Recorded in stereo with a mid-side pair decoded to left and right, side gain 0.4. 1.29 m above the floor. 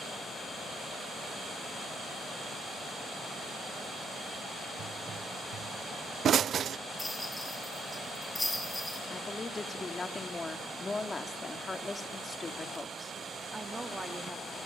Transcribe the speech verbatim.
It to be nothing more nor less than heartless and stupid hopes. I know why you have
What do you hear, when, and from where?
4.8 s a pop: 60° right, 0.5 m
7.0 s a rattle: 15° left, 6.5 m
9.1 s a woman speaking: 30° left, 2.5 m
13.5 s a woman speaking: 25° right, 2.5 m